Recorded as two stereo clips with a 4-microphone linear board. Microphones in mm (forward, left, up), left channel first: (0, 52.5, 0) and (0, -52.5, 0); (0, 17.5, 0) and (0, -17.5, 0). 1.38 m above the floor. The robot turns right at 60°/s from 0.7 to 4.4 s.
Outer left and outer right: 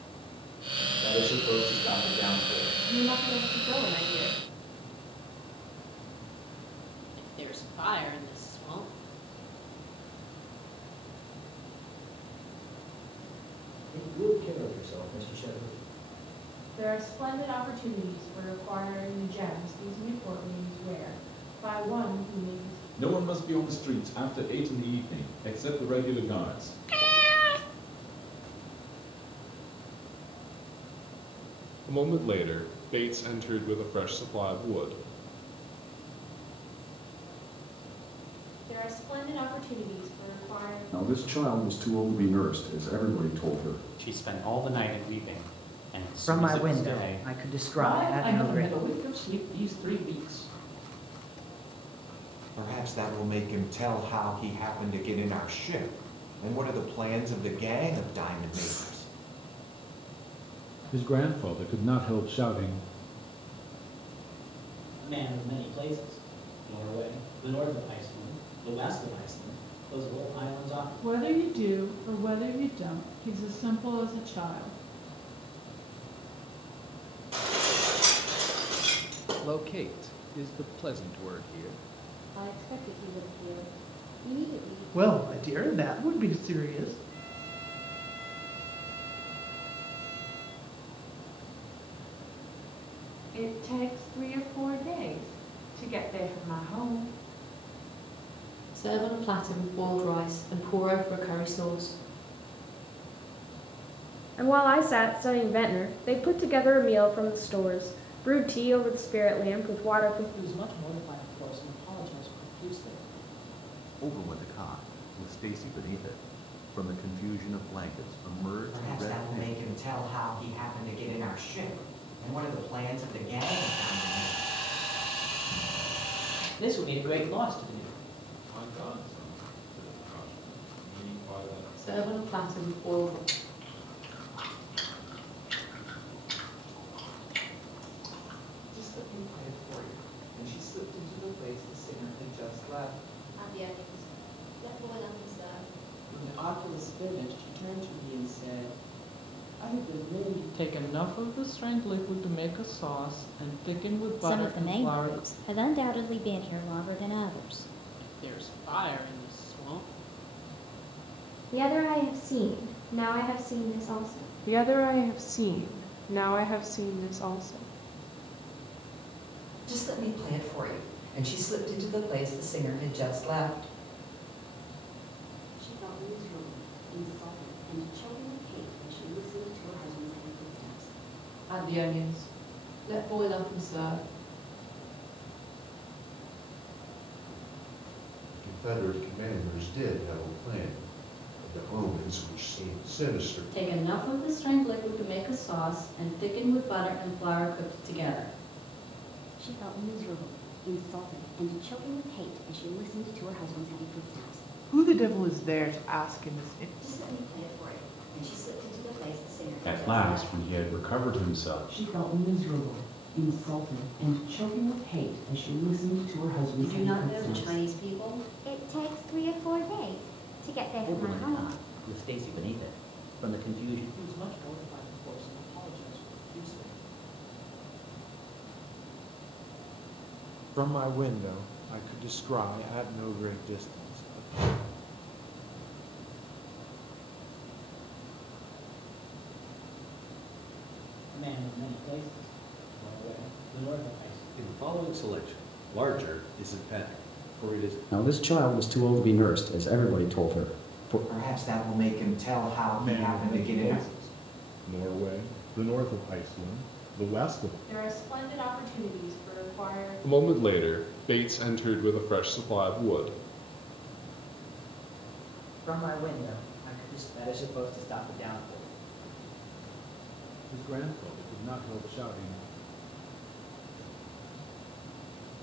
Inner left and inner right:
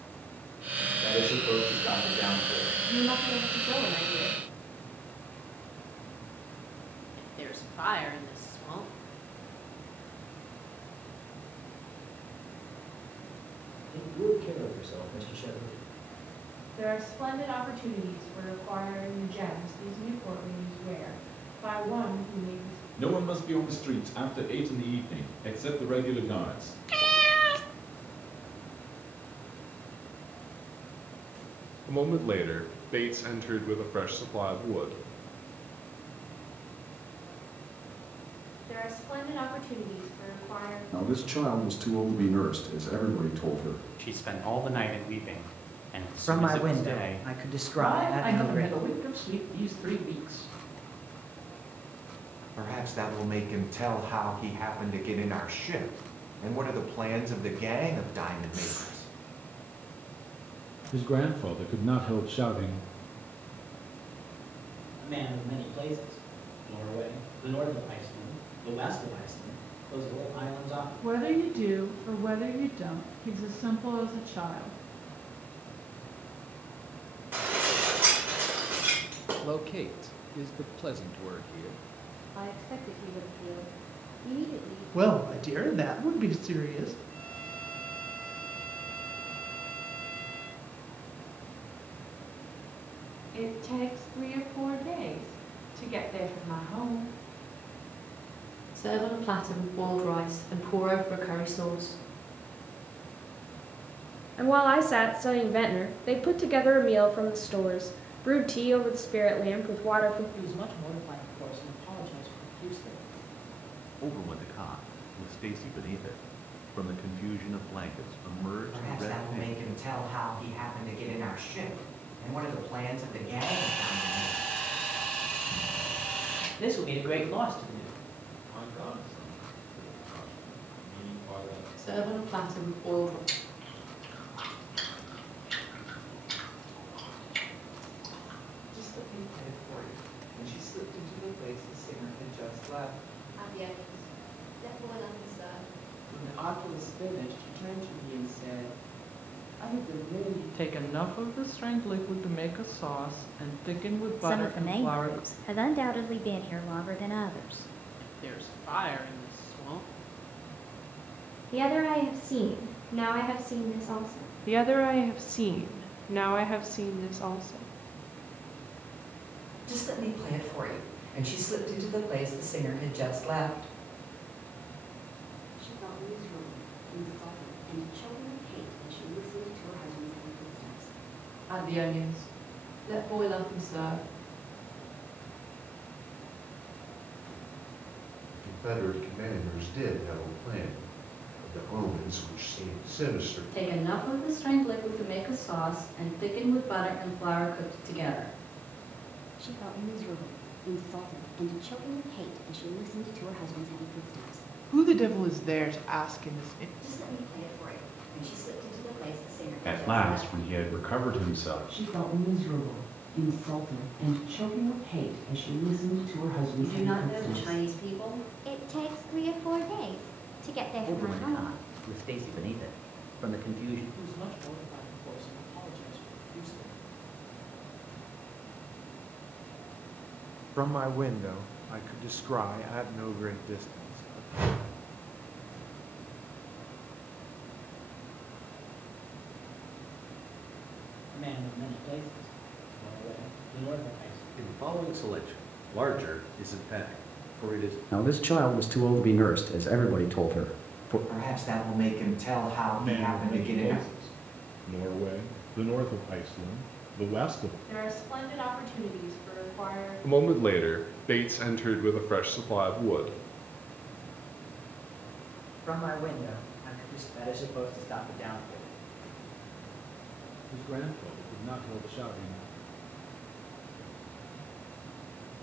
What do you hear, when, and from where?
1.0 s a man speaking: 50° left, 2 m; by 2.7 s 155° left, 2 m
2.9 s a woman speaking: 75° right, 1.6 m; by 4.4 s 20° left, 1.6 m
7.2 s a woman speaking: 75° left (ahead or behind), 1.1 m
13.9 s a man speaking: 30° right (ahead or behind), 4.5 m
16.8 s a woman speaking: 35° right (ahead or behind), 5 m
23.0 s a man speaking: 40° left (ahead or behind), 2 m
26.9 s a cat meowing: 15° left (ahead or behind), 0.5 m
31.9 s a man speaking: 85° right, 0.9 m
38.7 s a woman speaking: 75° left (ahead or behind), 2.0 m
40.9 s a man speaking: 15° right (ahead or behind), 1.9 m
44.0 s a man speaking: 50° left (ahead or behind), 1.1 m
46.3 s a man speaking: 10° right (ahead or behind), 1.2 m
47.8 s a man speaking: 70° right (ahead or behind), 2.5 m
52.6 s a man speaking: 80° right, 1.5 m
58.5 s breathing: 50° left (ahead or behind), 3 m
60.9 s a man speaking: 10° left (ahead or behind), 0.7 m
65.0 s a man speaking: 60° right (ahead or behind), 4.5 m
71.0 s a woman speaking: 70° right (ahead or behind), 1.0 m
77.3 s dishes clattering: 75° right (ahead or behind), 3 m
79.4 s a man speaking: 5° left (ahead or behind), 0.7 m
82.3 s a woman speaking: 65° right (ahead or behind), 0.8 m
84.9 s a woman speaking: 20° right (ahead or behind), 1.2 m
87.1 s a violin: 25° left (ahead or behind), 4.5 m
93.3 s a woman speaking: 15° left (ahead or behind), 2.5 m
98.8 s a woman speaking: 60° left (ahead or behind), 1.8 m
104.4 s a woman speaking: 15° left (ahead or behind), 0.6 m
110.4 s a woman speaking: 50° left (ahead or behind), 1.5 m
114.0 s a man speaking: 35° left (ahead or behind), 0.9 m
118.7 s a man speaking: 55° right (ahead or behind), 5 m
123.4 s a camera shutter: 60° left (ahead or behind), 5 m
126.6 s a man speaking: 50° left (ahead or behind), 1.4 m
128.4 s a man speaking: 65° right (ahead or behind), 5 m
131.8 s a woman speaking: 25° left (ahead or behind), 4 m
133.3 s chewing: 10° left (ahead or behind), 3 m
138.7 s a woman speaking: 35° right (ahead or behind), 4 m
143.4 s a woman speaking: 85° right, 3 m
146.1 s a woman speaking: 80° right, 2 m
150.5 s a woman speaking: 55° left (ahead or behind), 0.9 m
154.2 s a woman speaking: 60° left (ahead or behind), 0.6 m
158.0 s a woman speaking: 55° left (ahead or behind), 0.6 m
161.5 s a woman speaking: 30° left (ahead or behind), 0.9 m
164.5 s a woman speaking: 35° left (ahead or behind), 0.7 m
169.6 s a woman speaking: 55° right (ahead or behind), 4.5 m
175.6 s a woman speaking: 40° right (ahead or behind), 3 m
181.5 s a woman speaking: 55° right (ahead or behind), 3.5 m
188.3 s a man speaking: 80° right, 2.5 m
193.5 s a woman speaking: 80° left, 2.5 m
199.4 s a woman speaking: 10° right (ahead or behind), 1.5 m
204.7 s a woman speaking: 20° left (ahead or behind), 1.0 m
206.8 s a woman speaking: 35° right (ahead or behind), 3.5 m
209.7 s a man speaking: 55° left (ahead or behind), 1.6 m
211.7 s a woman speaking: 20° right (ahead or behind), 4 m
216.6 s a woman speaking: 85° left, 2.5 m
218.4 s a woman speaking: 20° left (ahead or behind), 1.1 m
220.9 s a man speaking: 60° right (ahead or behind), 1.1 m
224.0 s a woman speaking: 10° left (ahead or behind), 2.5 m
230.6 s a man speaking: 75° right (ahead or behind), 0.7 m
234.3 s a whoosh: 90° right, 2.5 m
241.1 s a man speaking: 55° left (ahead or behind), 1.6 m
244.4 s a man speaking: 80° right, 1.3 m
247.9 s a man speaking: 65° left (ahead or behind), 0.9 m
251.1 s a man speaking: 50° left (ahead or behind), 4 m
252.8 s a man speaking: 30° right (ahead or behind), 0.7 m
257.7 s a woman speaking: 40° left (ahead or behind), 4.5 m
260.0 s a man speaking: 60° left (ahead or behind), 0.8 m
265.7 s a man speaking: 60° left (ahead or behind), 3 m
267.1 s a man speaking: 55° left (ahead or behind), 1.7 m
270.5 s a man speaking: 10° right (ahead or behind), 1.0 m